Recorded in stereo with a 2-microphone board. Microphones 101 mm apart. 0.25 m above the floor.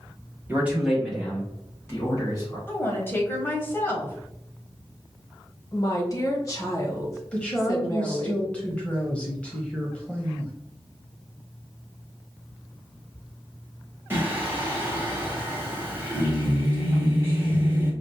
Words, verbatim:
You are too late, madame. The orders are... I want to take her myself. My dear child, the child was still too drowsy to hear plainly.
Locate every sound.
0.5 s a man speaking: 20° right (ahead or behind), 1.5 m; by 2.6 s 35° left (ahead or behind), 3.5 m
2.7 s a woman speaking: 20° left (ahead or behind), 1.0 m
5.7 s a woman speaking: 35° left (ahead or behind), 1.1 m
7.3 s a woman speaking: 10° left (ahead or behind), 0.9 m
14.1 s singing: 20° right (ahead or behind), 1.3 m